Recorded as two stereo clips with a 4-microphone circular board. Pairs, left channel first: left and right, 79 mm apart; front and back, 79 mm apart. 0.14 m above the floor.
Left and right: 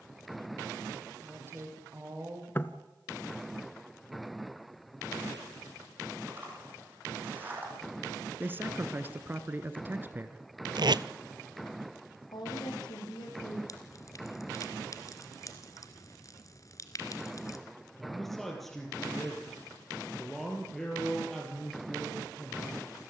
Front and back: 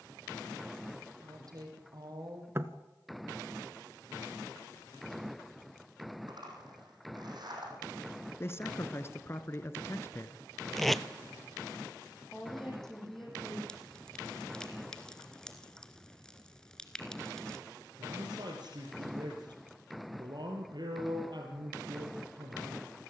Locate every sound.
1.2 s a woman speaking: 145° right, 6 m; by 2.5 s 150° right, 5 m
2.5 s knocking: 140° left, 0.9 m
6.3 s a zipper: 155° right, 7 m
8.4 s a man speaking: 40° right, 1.4 m
10.8 s tape being pulled: 85° right, 0.5 m
12.3 s a woman speaking: 85° left, 7.5 m
13.7 s dripping: 75° left, 2 m
18.0 s a man speaking: 175° left, 3.5 m